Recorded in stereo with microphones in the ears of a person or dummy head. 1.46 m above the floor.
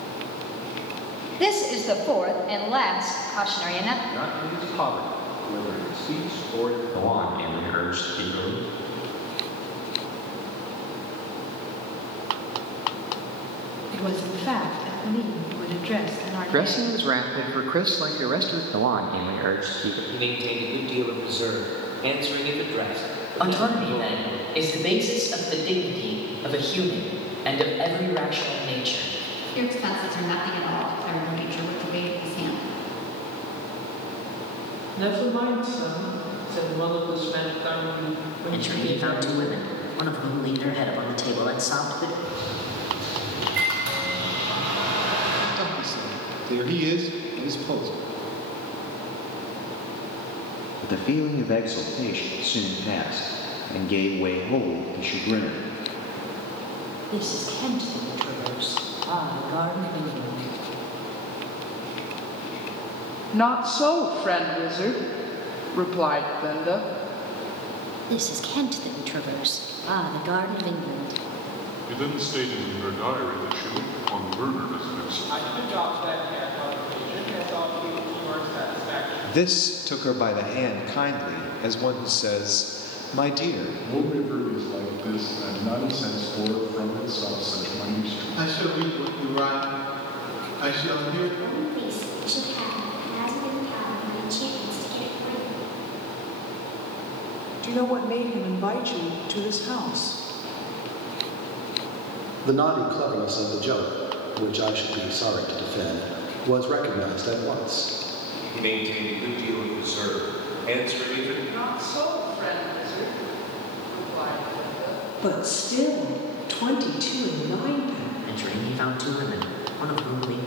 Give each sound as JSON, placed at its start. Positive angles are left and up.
{"t": 1.4, "sound": "a woman speaking", "side_deg": 0, "distance_m": 1.2}
{"t": 4.0, "sound": "a man speaking", "side_deg": 10, "distance_m": 1.2}
{"t": 6.9, "sound": "a man speaking", "side_deg": 55, "distance_m": 1.8}
{"t": 13.9, "sound": "a woman speaking", "side_deg": 5, "distance_m": 1.3}
{"t": 16.5, "sound": "a man speaking", "side_deg": -20, "distance_m": 0.7}
{"t": 18.7, "sound": "a man speaking", "side_deg": -75, "distance_m": 0.6}
{"t": 20.1, "sound": "a man speaking", "side_deg": -25, "distance_m": 1.4}
{"t": 23.4, "sound": "a man speaking", "side_deg": 0, "distance_m": 2.5}
{"t": 29.6, "sound": "a woman speaking", "side_deg": 50, "distance_m": 3.5}
{"t": 35.0, "sound": "a woman speaking", "side_deg": -60, "distance_m": 2.5}
{"t": 38.5, "sound": "a man speaking", "side_deg": 75, "distance_m": 1.7}
{"t": 42.2, "sound": "a microwave", "side_deg": -60, "distance_m": 2.0}
{"t": 45.6, "sound": "a man speaking", "side_deg": -55, "distance_m": 1.1}
{"t": 50.8, "sound": "a man speaking", "side_deg": 50, "distance_m": 0.7}
{"t": 57.1, "sound": "a woman speaking", "side_deg": -25, "distance_m": 1.4}
{"t": 63.3, "sound": "a woman speaking", "side_deg": 5, "distance_m": 0.7}
{"t": 68.1, "sound": "a woman speaking", "side_deg": -65, "distance_m": 0.7}
{"t": 71.9, "sound": "a man speaking", "side_deg": -5, "distance_m": 1.4}
{"t": 75.3, "sound": "a woman speaking", "side_deg": -10, "distance_m": 2.5}
{"t": 79.2, "sound": "a man speaking", "side_deg": 55, "distance_m": 0.9}
{"t": 83.8, "sound": "a man speaking", "side_deg": 5, "distance_m": 2.5}
{"t": 88.4, "sound": "a man speaking", "side_deg": -35, "distance_m": 4.0}
{"t": 91.4, "sound": "a woman speaking", "side_deg": -85, "distance_m": 2.5}
{"t": 97.6, "sound": "a woman speaking", "side_deg": 15, "distance_m": 1.3}
{"t": 102.5, "sound": "a man speaking", "side_deg": -40, "distance_m": 1.2}
{"t": 108.5, "sound": "a man speaking", "side_deg": -15, "distance_m": 2.5}
{"t": 111.5, "sound": "a woman speaking", "side_deg": -75, "distance_m": 3.0}
{"t": 115.2, "sound": "a woman speaking", "side_deg": 55, "distance_m": 1.4}
{"t": 118.3, "sound": "a man speaking", "side_deg": 65, "distance_m": 1.6}